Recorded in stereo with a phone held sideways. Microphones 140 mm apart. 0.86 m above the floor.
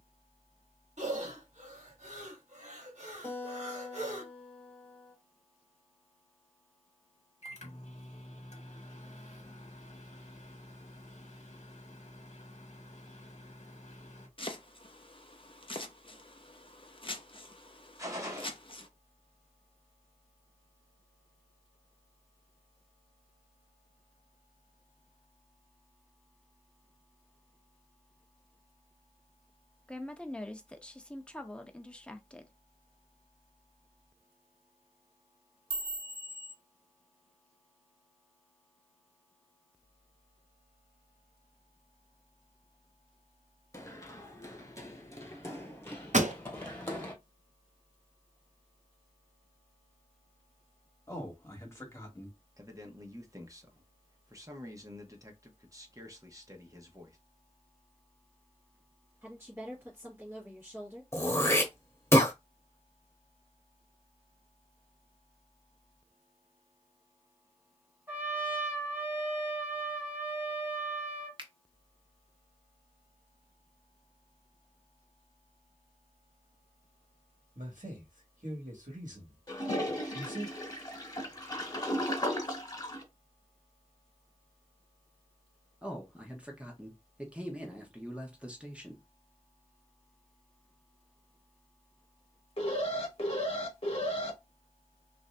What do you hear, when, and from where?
1.0 s breathing: 65° right (ahead or behind), 1.4 m
3.2 s a guitar: 15° left (ahead or behind), 1.6 m
7.4 s a microwave: 60° left (ahead or behind), 1.1 m
14.4 s chopping: 40° left (ahead or behind), 0.5 m
18.0 s a gunshot: 25° right (ahead or behind), 1.0 m
29.9 s a woman speaking: 10° left (ahead or behind), 0.6 m
35.7 s a chime: 25° left (ahead or behind), 1.5 m
43.7 s running footsteps: 25° left (ahead or behind), 0.8 m; by 47.1 s 15° left (ahead or behind), 1.9 m
46.1 s a pop: 65° right (ahead or behind), 0.6 m
51.1 s a man speaking: 20° left (ahead or behind), 1.6 m
52.6 s a man speaking: 25° right (ahead or behind), 0.9 m
59.2 s a woman speaking: 20° right (ahead or behind), 1.5 m
61.1 s throat clearing: 20° left (ahead or behind), 0.9 m
68.1 s a trumpet: 15° right (ahead or behind), 1.3 m
71.4 s a finger snap: 40° right (ahead or behind), 0.8 m
77.5 s a man speaking: 75° right (ahead or behind), 1.2 m
79.5 s a toilet flushing: 30° left (ahead or behind), 1.1 m
85.8 s a man speaking: 10° right (ahead or behind), 1.0 m
92.6 s an alarm: 45° left (ahead or behind), 1.1 m